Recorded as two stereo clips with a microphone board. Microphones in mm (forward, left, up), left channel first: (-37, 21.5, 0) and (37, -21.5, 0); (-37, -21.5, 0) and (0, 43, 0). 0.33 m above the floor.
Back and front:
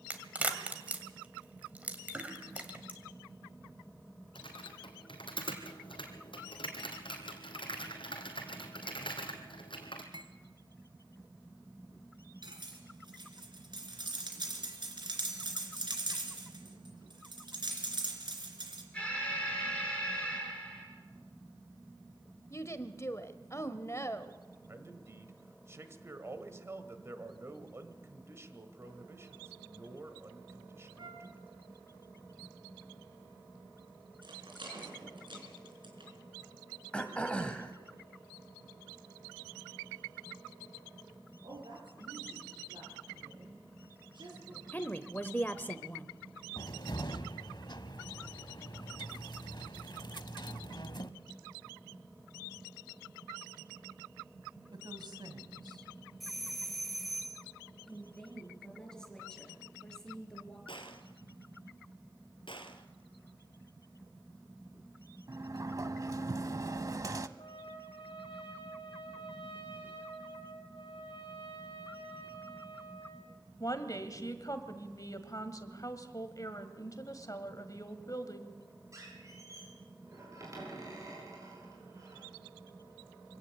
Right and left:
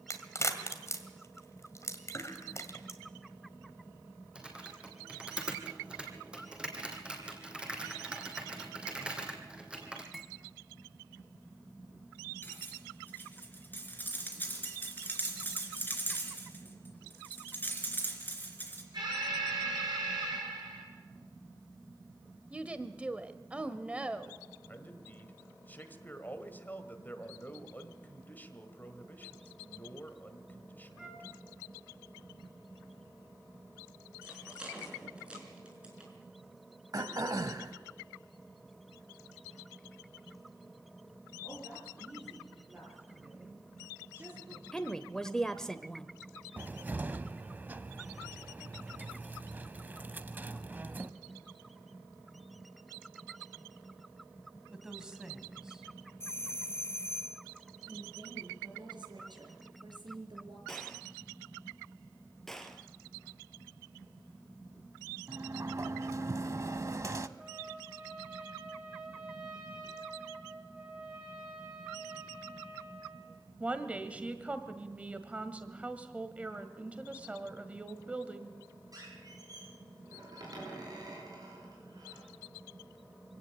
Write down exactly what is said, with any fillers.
You didn't do it. Oh, no. And indeed, Shakespeare always held that there are no unconditional prohibitions, nor unconditional duties. Henry was the absent one. One day she accompanied me upon some household errand into the cellar of the old building.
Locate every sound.
0.1 s a crack: 95° right, 2 m
4.3 s typing on a keyboard: 135° left, 2.5 m
10.1 s cutlery clinking: 30° right, 1.3 m
12.4 s cutlery clinking: 55° right, 3 m
18.9 s an alarm: 75° left, 7 m
22.5 s a woman speaking: 125° left, 1.2 m
24.7 s a man speaking: 70° right, 1.6 m
31.0 s a flute: 20° right, 3 m
34.2 s a rattle: 15° right, 5 m
36.9 s throat clearing: 75° left, 1.7 m
41.4 s a woman speaking: 5° right, 7 m
44.7 s a woman speaking: 170° left, 0.9 m
46.6 s a cupboard door: 125° left, 0.7 m
54.7 s a woman speaking: 20° right, 2 m
56.2 s a doorbell: 120° right, 2.5 m
57.9 s a woman speaking: 70° left, 5 m
60.7 s a gunshot: 155° left, 1.7 m
65.3 s a sliding door: 15° left, 0.7 m
67.4 s a trumpet: 135° left, 4.5 m
73.6 s a woman speaking: 125° left, 1.8 m
78.9 s a squeak: 20° left, 9 m